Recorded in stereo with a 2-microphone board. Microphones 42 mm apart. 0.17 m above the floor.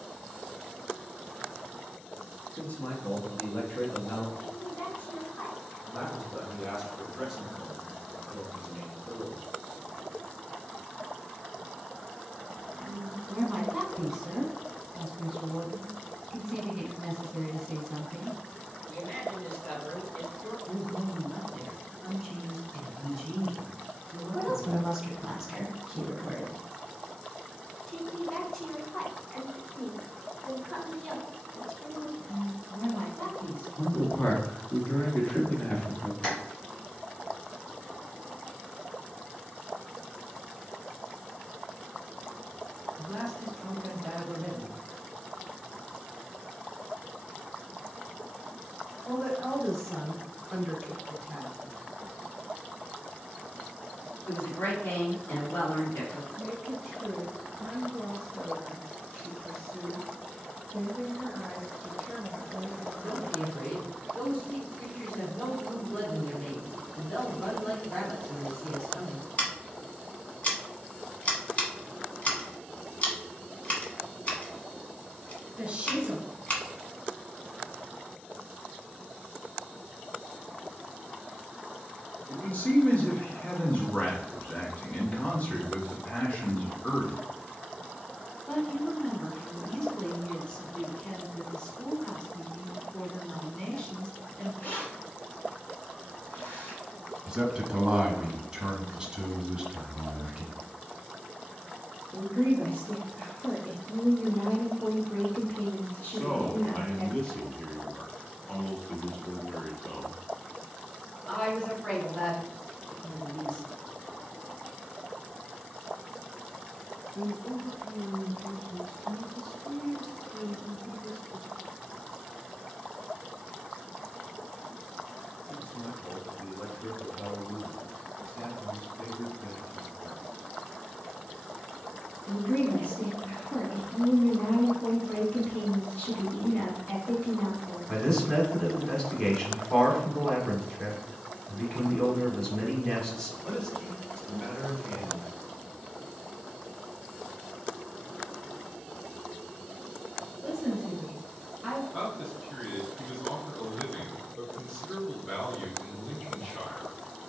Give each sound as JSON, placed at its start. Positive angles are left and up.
{"t": 2.6, "sound": "a man speaking", "side_deg": 45, "distance_m": 1.4}
{"t": 4.3, "sound": "a woman speaking", "side_deg": 50, "distance_m": 2.0}
{"t": 5.9, "sound": "a man speaking", "side_deg": 5, "distance_m": 2.0}
{"t": 12.7, "sound": "a woman speaking", "side_deg": -5, "distance_m": 1.3}
{"t": 18.9, "sound": "a man speaking", "side_deg": 35, "distance_m": 2.0}
{"t": 20.7, "sound": "a man speaking", "side_deg": 0, "distance_m": 1.8}
{"t": 24.3, "sound": "a woman speaking", "side_deg": -5, "distance_m": 1.9}
{"t": 27.9, "sound": "a woman speaking", "side_deg": 10, "distance_m": 1.4}
{"t": 32.2, "sound": "a woman speaking", "side_deg": 45, "distance_m": 1.5}
{"t": 33.8, "sound": "a man speaking", "side_deg": 35, "distance_m": 1.2}
{"t": 36.2, "sound": "tapping", "side_deg": 20, "distance_m": 1.8}
{"t": 43.0, "sound": "a man speaking", "side_deg": 10, "distance_m": 1.4}
{"t": 49.1, "sound": "a woman speaking", "side_deg": 5, "distance_m": 1.3}
{"t": 54.3, "sound": "a woman speaking", "side_deg": 60, "distance_m": 1.8}
{"t": 56.4, "sound": "a woman speaking", "side_deg": 5, "distance_m": 1.7}
{"t": 63.0, "sound": "a woman speaking", "side_deg": 20, "distance_m": 1.8}
{"t": 69.4, "sound": "scissors", "side_deg": 35, "distance_m": 1.0}
{"t": 75.6, "sound": "a woman speaking", "side_deg": -25, "distance_m": 1.2}
{"t": 82.3, "sound": "a man speaking", "side_deg": 35, "distance_m": 1.5}
{"t": 88.5, "sound": "a woman speaking", "side_deg": 20, "distance_m": 1.1}
{"t": 94.6, "sound": "keys jangling", "side_deg": 55, "distance_m": 1.6}
{"t": 97.3, "sound": "a man speaking", "side_deg": -20, "distance_m": 1.1}
{"t": 102.1, "sound": "a woman speaking", "side_deg": 45, "distance_m": 1.9}
{"t": 106.1, "sound": "a man speaking", "side_deg": 20, "distance_m": 1.0}
{"t": 111.3, "sound": "a woman speaking", "side_deg": 20, "distance_m": 2.0}
{"t": 117.1, "sound": "a woman speaking", "side_deg": 5, "distance_m": 1.3}
{"t": 125.5, "sound": "a man speaking", "side_deg": 40, "distance_m": 1.8}
{"t": 132.3, "sound": "a woman speaking", "side_deg": 40, "distance_m": 1.9}
{"t": 137.9, "sound": "a man speaking", "side_deg": 10, "distance_m": 1.3}
{"t": 143.4, "sound": "a man speaking", "side_deg": 20, "distance_m": 1.4}
{"t": 150.4, "sound": "a woman speaking", "side_deg": 0, "distance_m": 1.4}
{"t": 151.9, "sound": "a man speaking", "side_deg": 20, "distance_m": 1.9}